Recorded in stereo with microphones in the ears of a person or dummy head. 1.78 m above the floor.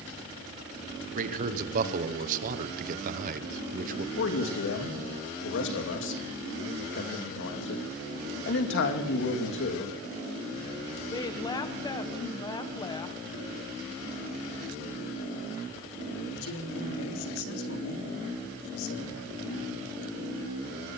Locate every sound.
1.1 s a man speaking: 45° right (ahead or behind), 1.5 m
4.2 s a man speaking: 65° left (ahead or behind), 2.5 m
11.1 s a woman speaking: 25° left (ahead or behind), 1.3 m
16.3 s a man speaking: 75° left (ahead or behind), 3.5 m